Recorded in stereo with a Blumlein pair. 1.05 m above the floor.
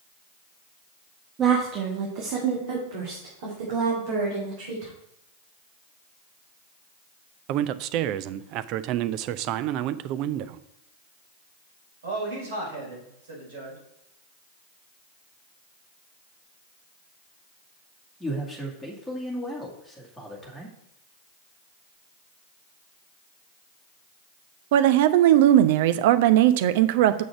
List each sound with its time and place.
1.4 s a woman speaking: 20° right, 1.0 m; by 4.9 s 55° right, 4.5 m
7.5 s a man speaking: 40° right, 0.5 m
12.0 s a man speaking: 65° right, 5 m
18.2 s a man speaking: straight ahead, 2.0 m
24.7 s a woman speaking: 50° right, 0.5 m